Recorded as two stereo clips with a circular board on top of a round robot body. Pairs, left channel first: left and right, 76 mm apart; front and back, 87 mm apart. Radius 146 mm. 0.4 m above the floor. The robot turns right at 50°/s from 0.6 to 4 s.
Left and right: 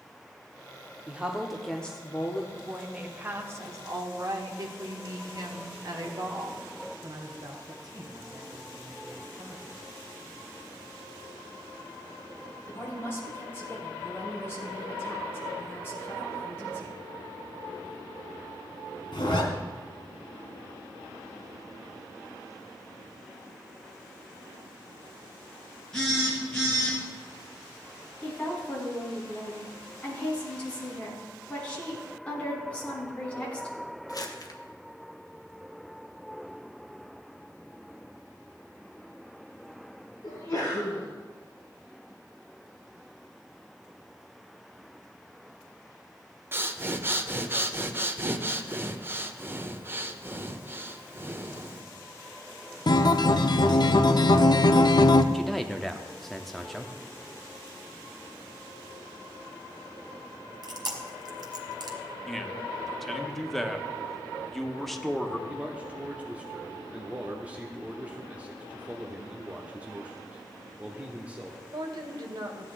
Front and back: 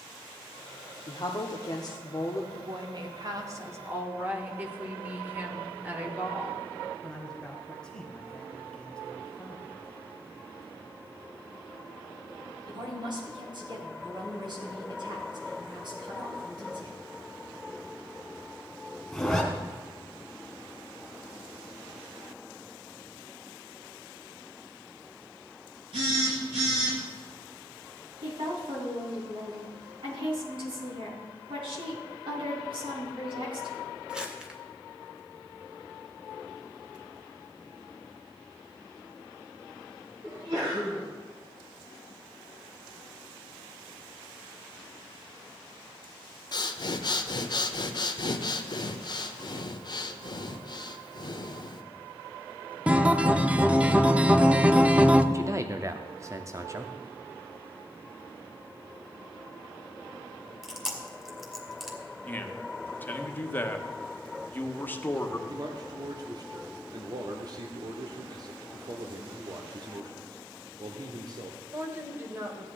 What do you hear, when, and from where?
1.1 s a woman speaking: 25° right, 1.2 m; by 2.4 s 45° left, 1.2 m
2.5 s a woman speaking: 175° left, 1.9 m; by 6.7 s 115° right, 1.9 m
7.0 s a man speaking: 80° right, 2.5 m
12.7 s a woman speaking: 150° left, 4 m
19.1 s a zipper: 90° left, 3 m
25.9 s a phone buzzing: 170° left, 4.5 m
28.2 s a woman speaking: 160° left, 4.5 m
34.1 s crumpling: 100° left, 1.8 m
40.2 s a sneeze: 145° left, 5 m
46.5 s breathing: 30° right, 0.9 m
52.9 s a guitar: 105° left, 0.6 m
55.3 s a man speaking: 175° left, 0.9 m
60.6 s chewing: 95° right, 2.5 m
62.3 s a man speaking: 5° left, 1.3 m
65.5 s a man speaking: 160° right, 1.1 m
71.7 s a woman speaking: 120° right, 1.8 m